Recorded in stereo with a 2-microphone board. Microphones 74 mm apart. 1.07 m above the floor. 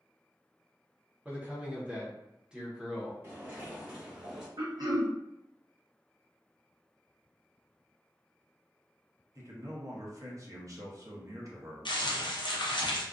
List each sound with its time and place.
1.2 s a man speaking: 20° right (ahead or behind), 0.9 m; by 3.1 s 5° right (ahead or behind), 1.0 m
3.2 s footsteps: 30° right (ahead or behind), 1.4 m; by 4.5 s centre (ahead or behind), 1.0 m
4.6 s throat clearing: 60° right (ahead or behind), 0.7 m
9.3 s a man speaking: 45° right (ahead or behind), 0.7 m
11.8 s crumpling: 80° left, 0.6 m